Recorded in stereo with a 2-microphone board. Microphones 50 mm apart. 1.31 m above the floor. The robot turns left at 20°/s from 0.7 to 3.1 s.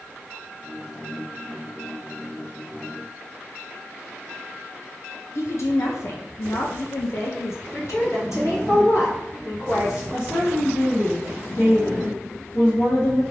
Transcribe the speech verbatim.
He could do nothing, not even beg his Return them to me for what? inquired Squeaker. A certain lily, Daisy, was one of the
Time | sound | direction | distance
5.3 | a woman speaking | 60° left (ahead or behind) | 0.5 m
7.7 | a woman speaking | 75° left (ahead or behind) | 1.6 m
10.1 | a woman speaking | 55° left (ahead or behind) | 1.6 m